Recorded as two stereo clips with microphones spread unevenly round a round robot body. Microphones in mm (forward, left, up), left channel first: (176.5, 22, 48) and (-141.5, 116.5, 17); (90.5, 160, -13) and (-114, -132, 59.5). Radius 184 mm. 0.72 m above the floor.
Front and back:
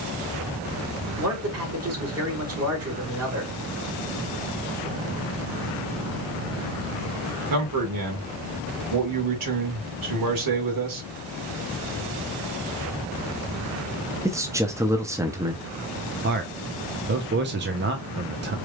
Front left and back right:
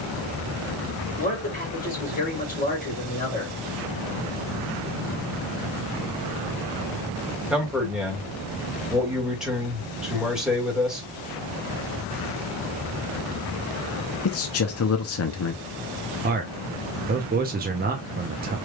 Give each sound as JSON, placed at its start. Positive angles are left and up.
{"t": 1.2, "sound": "a man speaking", "azimuth_deg": 120, "distance_m": 3.0}
{"t": 7.5, "sound": "a man speaking", "azimuth_deg": 145, "distance_m": 2.0}
{"t": 14.2, "sound": "a man speaking", "azimuth_deg": 85, "distance_m": 0.7}
{"t": 16.2, "sound": "a man speaking", "azimuth_deg": 170, "distance_m": 0.6}